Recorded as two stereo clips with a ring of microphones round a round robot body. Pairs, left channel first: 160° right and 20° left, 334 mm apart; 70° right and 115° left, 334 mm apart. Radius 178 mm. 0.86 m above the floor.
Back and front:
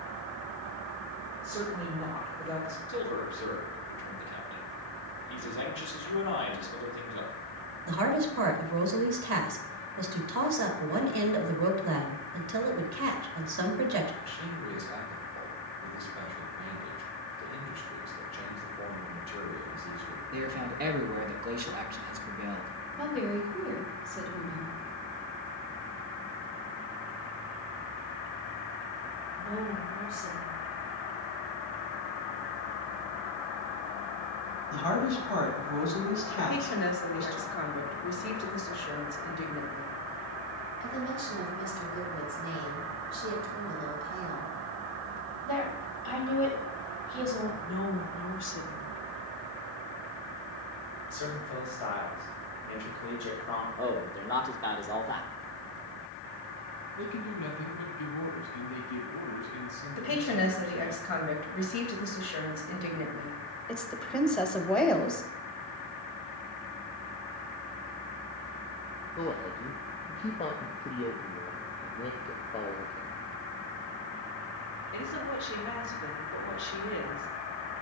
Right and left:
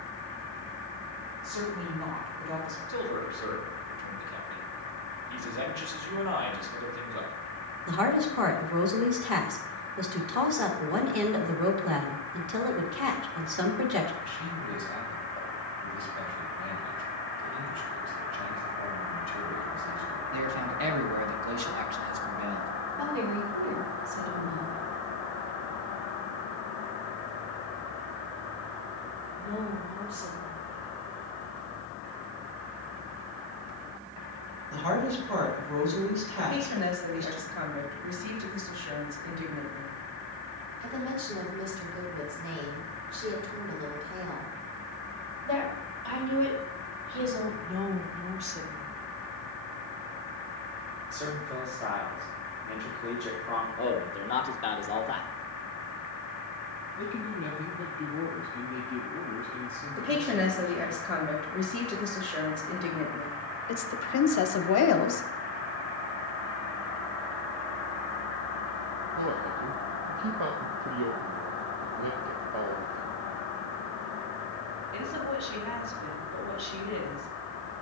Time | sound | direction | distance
1.4 | a woman speaking | 105° left | 3 m
2.9 | a man speaking | 145° left | 2 m
7.9 | a woman speaking | 65° left | 1.3 m
14.2 | a man speaking | 140° left | 2.5 m
20.3 | a man speaking | 85° left | 1.1 m
23.0 | a woman speaking | 115° left | 2.5 m
29.4 | a woman speaking | 175° left | 3.5 m
34.7 | a woman speaking | 160° left | 3.5 m
36.4 | a woman speaking | 140° left | 1.7 m
40.8 | a woman speaking | 75° left | 2.5 m
45.5 | a woman speaking | 135° left | 3.5 m
47.6 | a woman speaking | 170° left | 1.1 m
51.1 | a man speaking | 170° left | 1.9 m
53.8 | a man speaking | 95° right | 0.8 m
57.0 | a man speaking | 170° right | 1.4 m
60.0 | a woman speaking | 170° left | 2 m
63.7 | a woman speaking | 70° right | 0.9 m
69.2 | a man speaking | 130° left | 0.6 m
74.9 | a woman speaking | 150° left | 1.8 m